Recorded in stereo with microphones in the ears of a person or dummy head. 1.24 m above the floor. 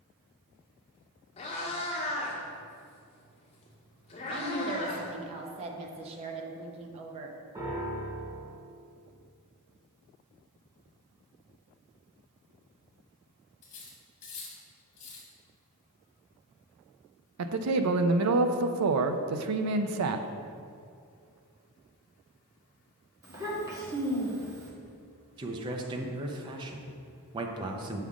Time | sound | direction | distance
1.4 | a cat meowing | 30° left (ahead or behind) | 1.5 m
4.3 | a woman speaking | 35° right (ahead or behind) | 0.9 m
7.5 | a piano | 20° right (ahead or behind) | 2.5 m
13.6 | cutlery clinking | 40° left (ahead or behind) | 1.8 m
17.4 | a man speaking | 80° right | 0.5 m
23.2 | a child speaking | 20° right (ahead or behind) | 1.8 m
25.4 | a man speaking | 25° right (ahead or behind) | 0.7 m